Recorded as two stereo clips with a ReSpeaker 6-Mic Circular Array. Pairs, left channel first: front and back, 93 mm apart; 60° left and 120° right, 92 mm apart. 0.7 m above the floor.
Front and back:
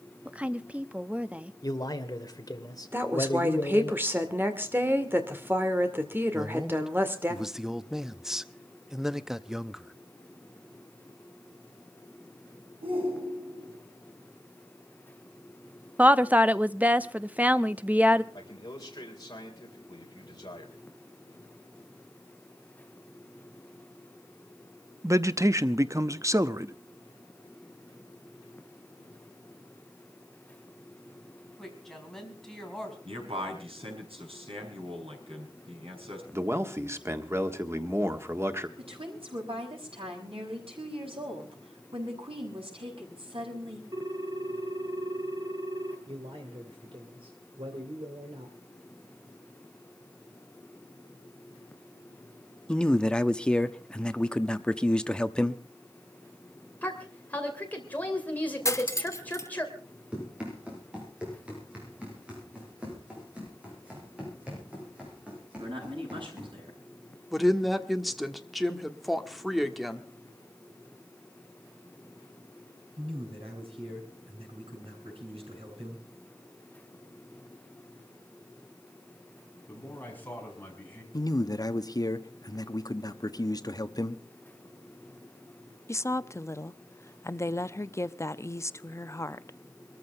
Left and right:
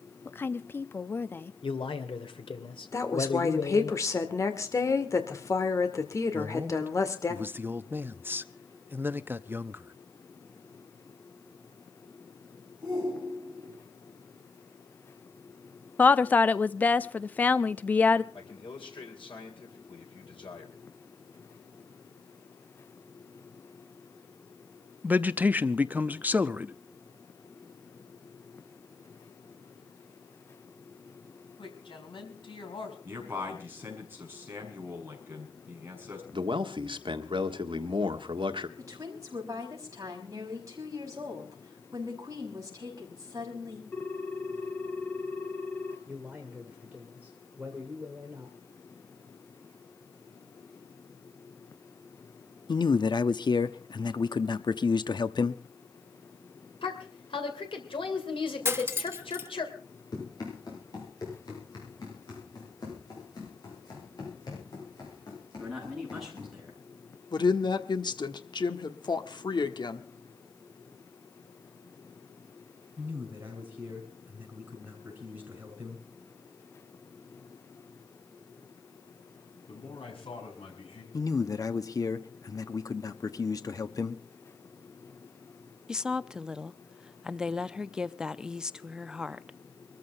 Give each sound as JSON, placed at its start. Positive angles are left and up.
{"t": 0.2, "sound": "a woman speaking", "azimuth_deg": 110, "distance_m": 0.7}
{"t": 1.6, "sound": "a man speaking", "azimuth_deg": 50, "distance_m": 2.0}
{"t": 2.9, "sound": "a woman speaking", "azimuth_deg": 115, "distance_m": 2.0}
{"t": 6.3, "sound": "a man speaking", "azimuth_deg": -100, "distance_m": 0.6}
{"t": 12.8, "sound": "a shout", "azimuth_deg": 165, "distance_m": 4.0}
{"t": 16.0, "sound": "a woman speaking", "azimuth_deg": 120, "distance_m": 0.5}
{"t": 18.3, "sound": "a man speaking", "azimuth_deg": 45, "distance_m": 3.5}
{"t": 25.0, "sound": "a man speaking", "azimuth_deg": -175, "distance_m": 0.6}
{"t": 31.6, "sound": "a woman speaking", "azimuth_deg": 85, "distance_m": 4.5}
{"t": 33.0, "sound": "a man speaking", "azimuth_deg": 175, "distance_m": 5.5}
{"t": 36.3, "sound": "a man speaking", "azimuth_deg": -120, "distance_m": 1.5}
{"t": 38.8, "sound": "a woman speaking", "azimuth_deg": -170, "distance_m": 5.5}
{"t": 43.9, "sound": "a ringtone", "azimuth_deg": 135, "distance_m": 1.4}
{"t": 46.1, "sound": "a man speaking", "azimuth_deg": 170, "distance_m": 2.0}
{"t": 52.7, "sound": "a man speaking", "azimuth_deg": 80, "distance_m": 0.8}
{"t": 56.8, "sound": "a woman speaking", "azimuth_deg": 70, "distance_m": 2.5}
{"t": 58.6, "sound": "cutlery clinking", "azimuth_deg": -55, "distance_m": 1.0}
{"t": 60.1, "sound": "running footsteps", "azimuth_deg": 105, "distance_m": 8.5}
{"t": 65.6, "sound": "a man speaking", "azimuth_deg": 150, "distance_m": 9.5}
{"t": 67.3, "sound": "a woman speaking", "azimuth_deg": 90, "distance_m": 1.3}
{"t": 73.0, "sound": "a man speaking", "azimuth_deg": 170, "distance_m": 7.0}
{"t": 79.7, "sound": "a man speaking", "azimuth_deg": 70, "distance_m": 5.0}
{"t": 81.1, "sound": "a man speaking", "azimuth_deg": 30, "distance_m": 0.9}
{"t": 85.9, "sound": "a woman speaking", "azimuth_deg": -40, "distance_m": 0.6}